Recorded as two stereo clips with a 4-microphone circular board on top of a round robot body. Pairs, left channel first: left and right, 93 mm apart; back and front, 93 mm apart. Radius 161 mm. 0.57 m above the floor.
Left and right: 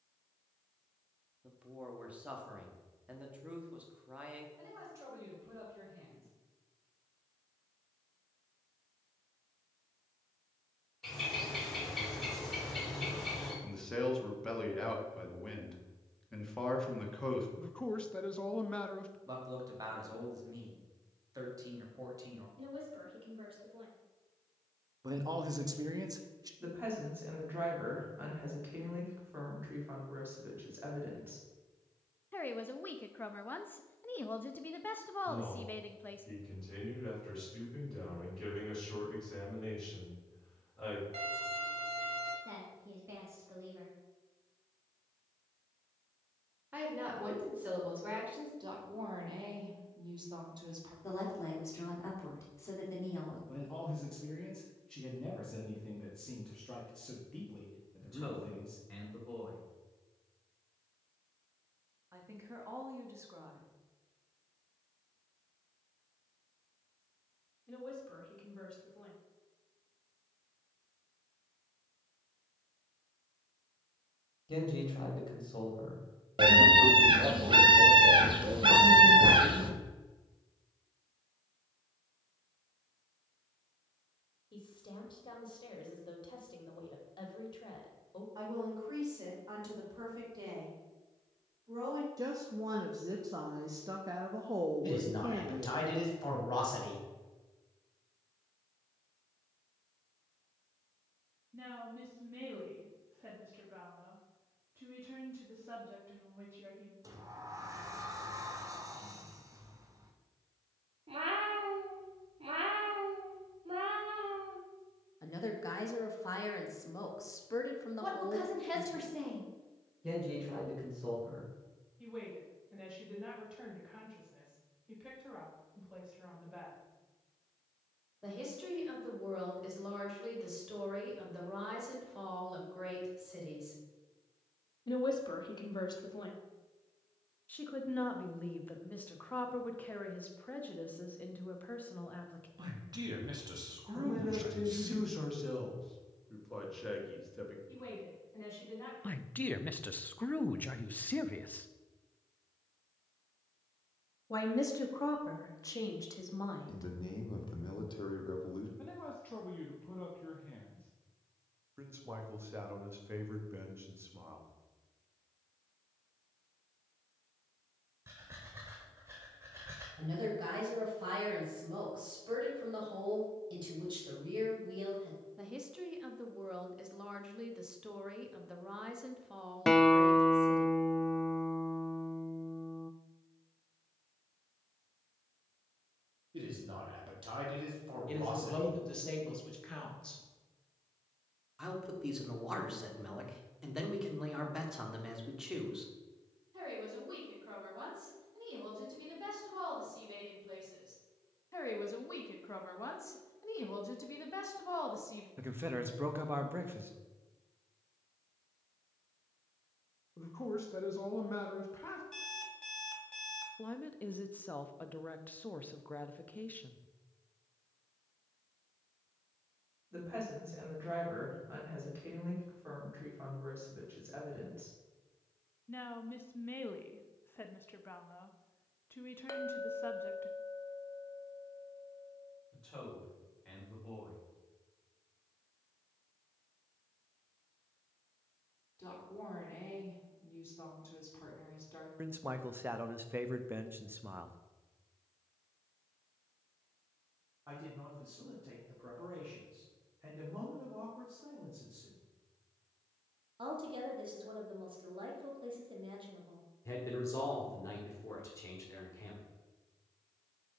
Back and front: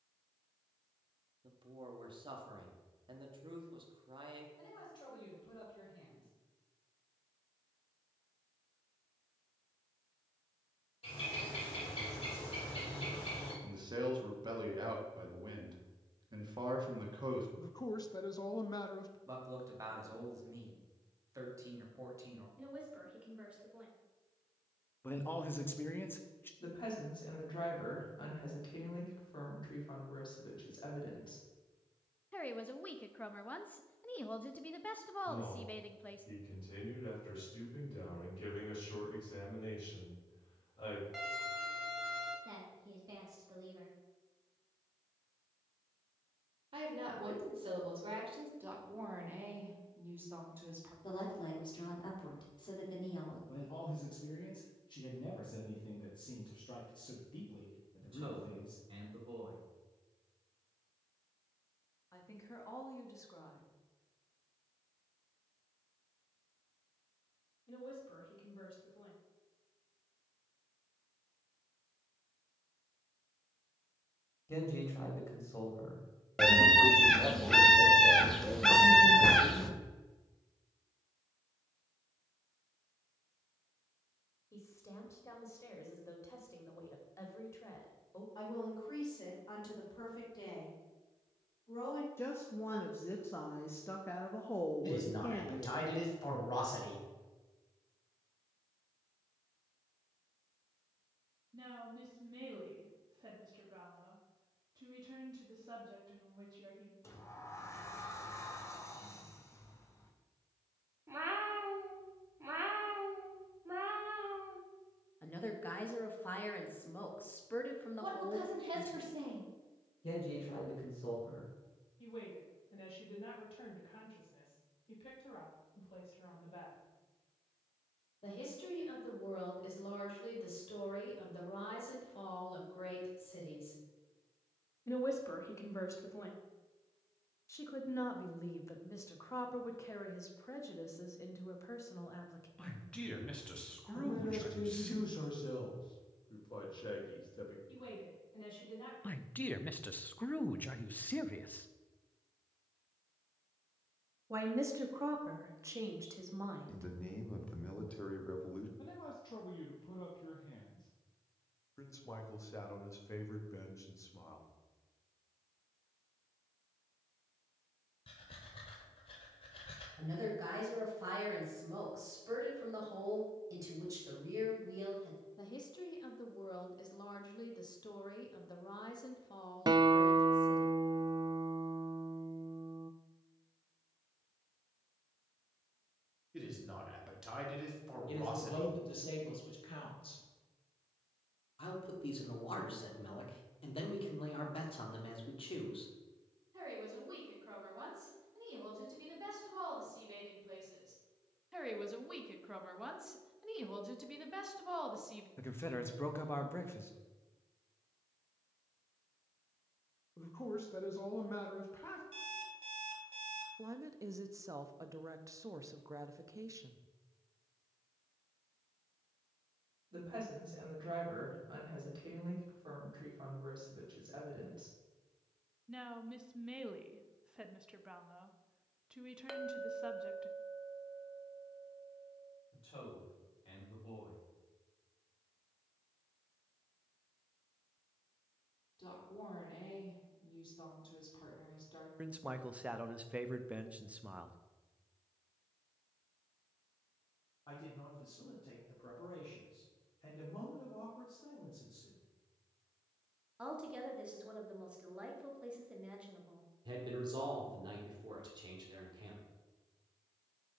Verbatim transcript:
The poor were suffering, and the truth was crying. And it might trouble you to put up your hands. And the sails were bellied out by the wind. And far from the coast, of course, that is all a matter of. Buck looked about as old as me, thirteen or fourteen or. In a whisper, he converged to Gwen. But in all his experience, The peasants and the driver unhesitatingly confirmed Tree Front Borisovitch's evidence. Harry was a week at Cromer once, and he holds it to be the best of all the sea No, bathing places. he continued after stooping down and giving a short examination. I Then he advanced to the lever. I have not once in syllables fractions. Doc Warren, eh? Used thumb to his part. The left leg was drawn upward so that the kneel. But in all his experience, she had never said anything that seemed to strike so deeply at the root of Toad things. And the boy. I think her all you describe. In a whisper, he conversed with Link. Genji tried to console her. He stamped down the stairs as though testing the weight of every tread. Oh, I will increase it unto the perfect day. Rolling just one of Zip's eyes stuck out of a hole It was is not candid. appetite, it is ferocity. Now, Miss Maylie, said Mister Brownlow, to return to the subject on which you are here. Another geyser of fire and smoke spurted from the what hole. What will Cousin Hesper into... say? Genji tried to console her. He waited, and as she did not return to consciousness, he picked her up and placed her on the bed. The history of the world is largely the story of the rise and fall of great cities. In a whisper, he conversed with Link. She could not believe that Mister Cropper would carry his prejudices into a personal application. My dear Mister Scrooge, let us to introduce ourselves, replied Shaggy, stepping. He waited, and as she did not. My dear Mister Scrooge, are you serious? Why Mister Cropper changed his mind. In the name of the military revolution. And I must trouble you to put up your hands. Prince Michael sat on his favorite bench and smiled. Another geyser of fire and smoke spurted from the hole into which the rear wheel had. The history of the world is largely the story of the rise and fall of great cities. It is not appetite, it is ferocity. It is the growth of the staples which counts. I'll put these in the water, said Melek, and then we can lay our bets on them as we choose. Harry was a week at Cromer once, and he holds it to be the best of all the sea bathing places. Harry was a week at Cromer once, and he holds it to be the best of all the sea. The Confederates broke up our breakfast. But of course, that is all a matter of past. Climate is itself a direct source of gratification. The peasants and the driver unhesitatingly confirmed Tree Front Borisovitch's evidence. Now, Miss Maylie, said Mister Brownlow, to return to the subject. Toad and the boy. Doc Warren, eh? Used thumb to his partner as Darth. Prince Michael sat on his favorite bench and smiled. I did not facilitate the preparations, and a moment of awkward silence ensued. Altogether, this is one of the most delightful places imaginable. It had been resolved the night before to change their encampment.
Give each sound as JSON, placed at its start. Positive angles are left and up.
{"t": 1.4, "sound": "a man speaking", "azimuth_deg": -15, "distance_m": 1.4}
{"t": 4.6, "sound": "a man speaking", "azimuth_deg": -150, "distance_m": 3.5}
{"t": 11.0, "sound": "a bird", "azimuth_deg": 180, "distance_m": 3.5}
{"t": 13.6, "sound": "a man speaking", "azimuth_deg": 10, "distance_m": 1.4}
{"t": 17.6, "sound": "a man speaking", "azimuth_deg": 165, "distance_m": 0.7}
{"t": 19.3, "sound": "a man speaking", "azimuth_deg": -50, "distance_m": 1.9}
{"t": 22.6, "sound": "a woman speaking", "azimuth_deg": -75, "distance_m": 2.0}
{"t": 25.0, "sound": "a man speaking", "azimuth_deg": -120, "distance_m": 0.9}
{"t": 26.6, "sound": "a woman speaking", "azimuth_deg": -155, "distance_m": 2.0}
{"t": 32.3, "sound": "a woman speaking", "azimuth_deg": 130, "distance_m": 0.6}
{"t": 35.2, "sound": "a man speaking", "azimuth_deg": 175, "distance_m": 3.0}
{"t": 41.1, "sound": "a violin", "azimuth_deg": -85, "distance_m": 1.2}
{"t": 42.5, "sound": "a woman speaking", "azimuth_deg": -40, "distance_m": 1.7}
{"t": 46.7, "sound": "a woman speaking", "azimuth_deg": -15, "distance_m": 2.0}
{"t": 48.6, "sound": "a woman speaking", "azimuth_deg": -65, "distance_m": 1.8}
{"t": 51.0, "sound": "a woman speaking", "azimuth_deg": 150, "distance_m": 1.9}
{"t": 53.5, "sound": "a man speaking", "azimuth_deg": 170, "distance_m": 1.4}
{"t": 58.0, "sound": "a man speaking", "azimuth_deg": 5, "distance_m": 3.0}
{"t": 62.1, "sound": "a woman speaking", "azimuth_deg": -140, "distance_m": 1.5}
{"t": 67.7, "sound": "a woman speaking", "azimuth_deg": 170, "distance_m": 2.5}
{"t": 74.5, "sound": "a man speaking", "azimuth_deg": 125, "distance_m": 1.7}
{"t": 76.4, "sound": "a scream", "azimuth_deg": -95, "distance_m": 1.0}
{"t": 84.5, "sound": "a woman speaking", "azimuth_deg": 120, "distance_m": 1.6}
{"t": 88.3, "sound": "a woman speaking", "azimuth_deg": -135, "distance_m": 2.5}
{"t": 92.2, "sound": "a woman speaking", "azimuth_deg": -125, "distance_m": 0.9}
{"t": 94.8, "sound": "a man speaking", "azimuth_deg": 140, "distance_m": 2.5}
{"t": 101.5, "sound": "a woman speaking", "azimuth_deg": -30, "distance_m": 1.5}
{"t": 107.0, "sound": "a sliding door", "azimuth_deg": -130, "distance_m": 1.0}
{"t": 111.1, "sound": "a cat meowing", "azimuth_deg": -65, "distance_m": 0.8}
{"t": 115.2, "sound": "a woman speaking", "azimuth_deg": 120, "distance_m": 1.3}
{"t": 118.0, "sound": "a woman speaking", "azimuth_deg": 0, "distance_m": 2.0}
{"t": 120.0, "sound": "a man speaking", "azimuth_deg": -170, "distance_m": 2.5}
{"t": 122.0, "sound": "a woman speaking", "azimuth_deg": -170, "distance_m": 3.0}
{"t": 128.2, "sound": "a woman speaking", "azimuth_deg": -175, "distance_m": 2.5}
{"t": 134.9, "sound": "a woman speaking", "azimuth_deg": 125, "distance_m": 1.3}
{"t": 137.5, "sound": "a woman speaking", "azimuth_deg": 150, "distance_m": 1.1}
{"t": 142.6, "sound": "a man speaking", "azimuth_deg": -105, "distance_m": 1.6}
{"t": 143.9, "sound": "a man speaking", "azimuth_deg": 175, "distance_m": 1.6}
{"t": 147.7, "sound": "a woman speaking", "azimuth_deg": 150, "distance_m": 3.0}
{"t": 149.0, "sound": "a man speaking", "azimuth_deg": 135, "distance_m": 0.6}
{"t": 154.3, "sound": "a woman speaking", "azimuth_deg": 50, "distance_m": 1.3}
{"t": 156.7, "sound": "a man speaking", "azimuth_deg": 105, "distance_m": 1.3}
{"t": 158.8, "sound": "a man speaking", "azimuth_deg": 160, "distance_m": 0.9}
{"t": 161.8, "sound": "a man speaking", "azimuth_deg": -140, "distance_m": 1.2}
{"t": 168.1, "sound": "breathing", "azimuth_deg": -155, "distance_m": 0.5}
{"t": 170.0, "sound": "a woman speaking", "azimuth_deg": -55, "distance_m": 3.0}
{"t": 175.4, "sound": "a woman speaking", "azimuth_deg": -170, "distance_m": 1.0}
{"t": 179.7, "sound": "a guitar", "azimuth_deg": 5, "distance_m": 0.5}
{"t": 186.3, "sound": "a man speaking", "azimuth_deg": -85, "distance_m": 1.6}
{"t": 188.1, "sound": "a woman speaking", "azimuth_deg": 170, "distance_m": 1.8}
{"t": 191.6, "sound": "a man speaking", "azimuth_deg": -175, "distance_m": 1.4}
{"t": 196.5, "sound": "a woman speaking", "azimuth_deg": -50, "distance_m": 2.5}
{"t": 201.5, "sound": "a woman speaking", "azimuth_deg": 80, "distance_m": 1.3}
{"t": 205.4, "sound": "a man speaking", "azimuth_deg": -135, "distance_m": 0.9}
{"t": 210.2, "sound": "a man speaking", "azimuth_deg": 135, "distance_m": 1.0}
{"t": 212.1, "sound": "an alarm clock", "azimuth_deg": 5, "distance_m": 1.3}
{"t": 213.6, "sound": "a woman speaking", "azimuth_deg": 30, "distance_m": 0.7}
{"t": 219.9, "sound": "a woman speaking", "azimuth_deg": -25, "distance_m": 2.5}
{"t": 225.7, "sound": "a woman speaking", "azimuth_deg": 70, "distance_m": 0.8}
{"t": 229.3, "sound": "a clink", "azimuth_deg": 85, "distance_m": 0.7}
{"t": 232.5, "sound": "a man speaking", "azimuth_deg": 170, "distance_m": 3.0}
{"t": 238.8, "sound": "a woman speaking", "azimuth_deg": 150, "distance_m": 2.5}
{"t": 242.0, "sound": "a man speaking", "azimuth_deg": -60, "distance_m": 0.6}
{"t": 247.5, "sound": "a man speaking", "azimuth_deg": -150, "distance_m": 2.0}
{"t": 253.4, "sound": "a woman speaking", "azimuth_deg": -80, "distance_m": 1.6}
{"t": 256.6, "sound": "a man speaking", "azimuth_deg": 35, "distance_m": 1.7}